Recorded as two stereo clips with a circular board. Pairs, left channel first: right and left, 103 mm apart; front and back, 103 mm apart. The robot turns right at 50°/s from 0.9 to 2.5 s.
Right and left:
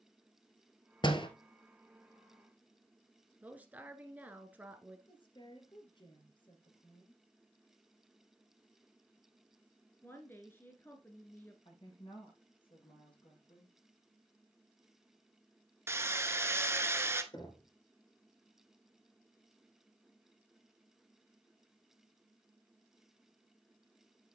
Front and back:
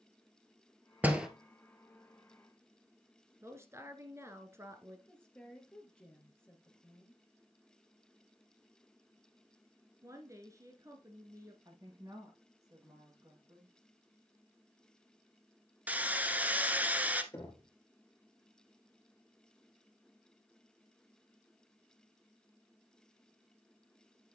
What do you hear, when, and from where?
1.0 s a door slam: 110° right, 1.4 m; by 1.3 s 100° right, 1.4 m
3.4 s a woman speaking: 150° left, 1.4 m
5.1 s a woman speaking: 80° right, 2.5 m
10.0 s a woman speaking: 145° right, 1.5 m
11.7 s a woman speaking: 125° right, 6.5 m
15.9 s hammering: 120° left, 1.1 m
17.3 s knocking: 60° right, 2.5 m